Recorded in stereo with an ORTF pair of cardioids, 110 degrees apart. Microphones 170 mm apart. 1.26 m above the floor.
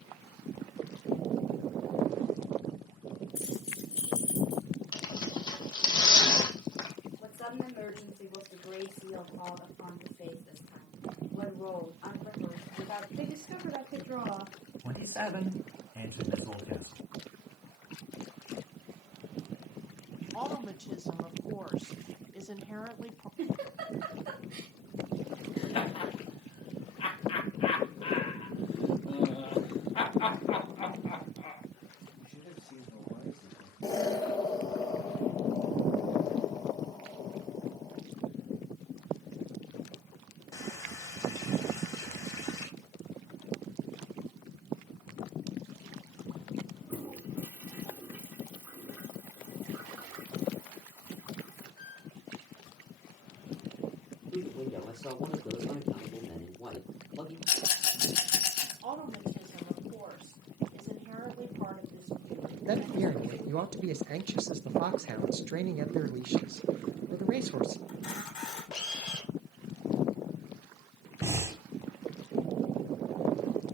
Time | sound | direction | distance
3.4 | keys jangling | 35° left | 5 m
4.9 | tearing paper | 30° left | 1.9 m
7.2 | a woman speaking | 50° left | 5 m
13.2 | a woman speaking | 55° right | 1.6 m
14.8 | a man speaking | 10° right | 3 m
20.3 | a woman speaking | 5° right | 1.1 m
23.4 | a giggle | 65° right | 3.5 m
25.6 | laughter | 35° left | 2.5 m
32.2 | a man speaking | 55° left | 6.5 m
33.8 | an explosion | 25° left | 1.5 m
40.5 | a running tap | 25° left | 4.5 m
46.8 | a toilet flushing | 10° right | 2.5 m
51.8 | a squeak | 60° left | 3.5 m
54.3 | a man speaking | 10° left | 3 m
57.5 | a rattle | 65° left | 1.7 m
58.8 | a woman speaking | 55° right | 3 m
62.7 | a man speaking | 65° right | 1.0 m
67.9 | a camera shutter | 50° left | 6.5 m
71.2 | breathing | 15° right | 3 m